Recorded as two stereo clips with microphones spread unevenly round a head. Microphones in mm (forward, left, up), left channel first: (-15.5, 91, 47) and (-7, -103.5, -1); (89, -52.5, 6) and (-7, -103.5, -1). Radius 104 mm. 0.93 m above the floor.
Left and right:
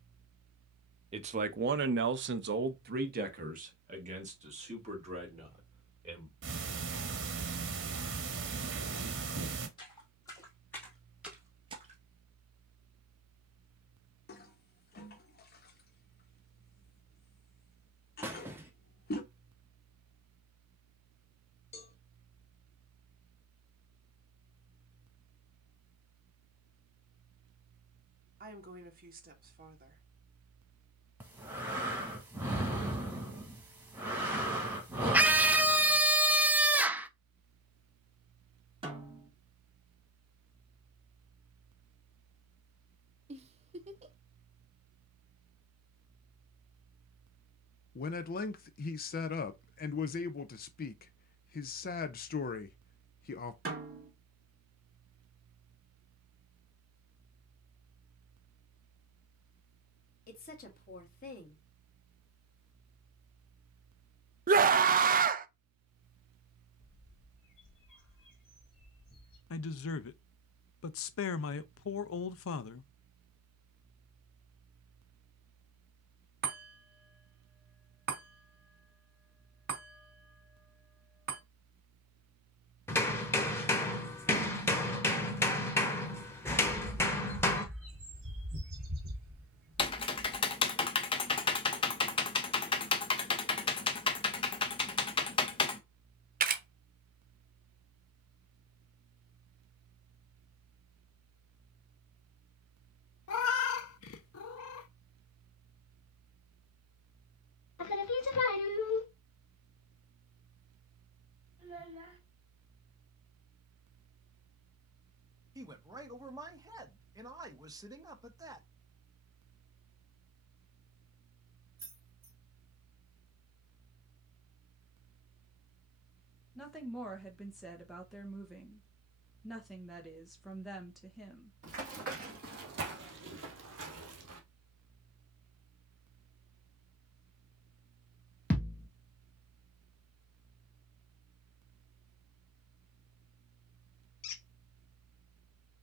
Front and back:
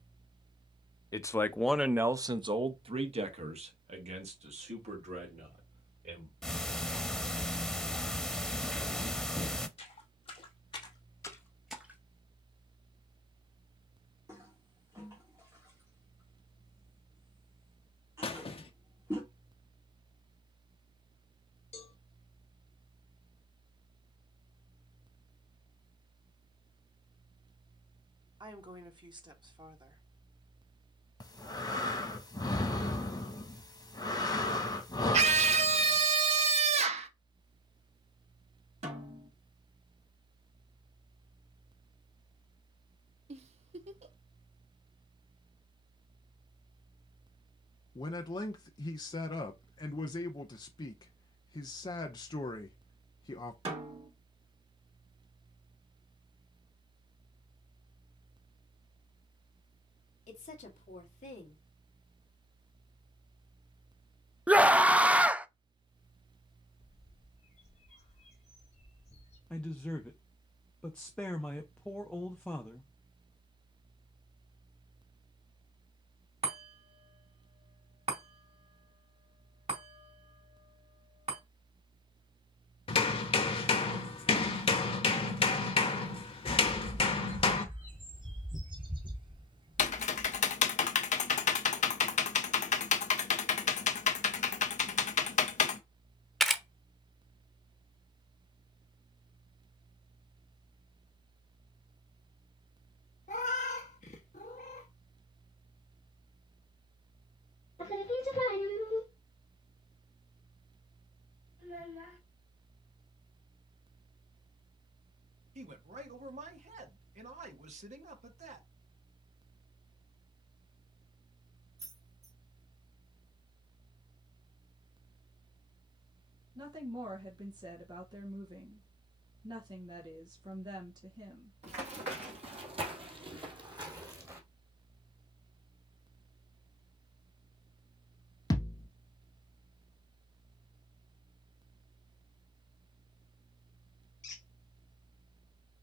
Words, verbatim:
It's like one of Nelson's old three-deckers against a Super Dreadnought. And I am going a few steps farther. When at length he sat up and was able to speak his sad story, he offered. It's such a poor thing. I deserve it, but spare my poor old father. He went right over my head, and I was sitting up at that. Nothing more had been said about their moving. Nothing, that is, from them to him.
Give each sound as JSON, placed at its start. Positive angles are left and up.
{"t": 1.1, "sound": "a man speaking", "azimuth_deg": -30, "distance_m": 0.7}
{"t": 6.4, "sound": "ticking", "azimuth_deg": -60, "distance_m": 1.0}
{"t": 9.8, "sound": "footsteps", "azimuth_deg": 30, "distance_m": 2.0}
{"t": 14.3, "sound": "a toilet flushing", "azimuth_deg": 135, "distance_m": 1.1}
{"t": 18.2, "sound": "a squeak", "azimuth_deg": -10, "distance_m": 0.8}
{"t": 21.7, "sound": "a cowbell", "azimuth_deg": 30, "distance_m": 1.6}
{"t": 28.4, "sound": "a woman speaking", "azimuth_deg": -115, "distance_m": 1.6}
{"t": 31.2, "sound": "breathing", "azimuth_deg": -20, "distance_m": 1.4}
{"t": 35.1, "sound": "a scream", "azimuth_deg": -165, "distance_m": 0.7}
{"t": 38.8, "sound": "a snare drum", "azimuth_deg": -150, "distance_m": 2.0}
{"t": 43.3, "sound": "a giggle", "azimuth_deg": -150, "distance_m": 0.6}
{"t": 48.0, "sound": "a man speaking", "azimuth_deg": 60, "distance_m": 0.5}
{"t": 53.6, "sound": "a snare drum", "azimuth_deg": -125, "distance_m": 3.0}
{"t": 60.3, "sound": "a woman speaking", "azimuth_deg": 40, "distance_m": 1.6}
{"t": 64.5, "sound": "a scream", "azimuth_deg": -80, "distance_m": 0.6}
{"t": 66.8, "sound": "a bird", "azimuth_deg": 25, "distance_m": 2.0}
{"t": 69.5, "sound": "a man speaking", "azimuth_deg": 115, "distance_m": 0.6}
{"t": 76.4, "sound": "a chime", "azimuth_deg": -130, "distance_m": 2.5}
{"t": 82.9, "sound": "hammering", "azimuth_deg": 25, "distance_m": 0.9}
{"t": 86.7, "sound": "a bird", "azimuth_deg": -115, "distance_m": 3.0}
{"t": 89.8, "sound": "typing on a keyboard", "azimuth_deg": 25, "distance_m": 0.7}
{"t": 96.4, "sound": "a camera shutter", "azimuth_deg": -65, "distance_m": 1.0}
{"t": 103.3, "sound": "a cat meowing", "azimuth_deg": 75, "distance_m": 0.6}
{"t": 107.8, "sound": "singing", "azimuth_deg": 90, "distance_m": 1.0}
{"t": 111.6, "sound": "a child speaking", "azimuth_deg": -150, "distance_m": 3.0}
{"t": 115.5, "sound": "a man speaking", "azimuth_deg": -155, "distance_m": 1.0}
{"t": 121.8, "sound": "keys jangling", "azimuth_deg": -130, "distance_m": 3.0}
{"t": 126.5, "sound": "a woman speaking", "azimuth_deg": -160, "distance_m": 1.0}
{"t": 131.6, "sound": "running footsteps", "azimuth_deg": -145, "distance_m": 2.5}
{"t": 138.5, "sound": "a thud", "azimuth_deg": 35, "distance_m": 1.1}
{"t": 144.2, "sound": "a squeak", "azimuth_deg": 70, "distance_m": 0.8}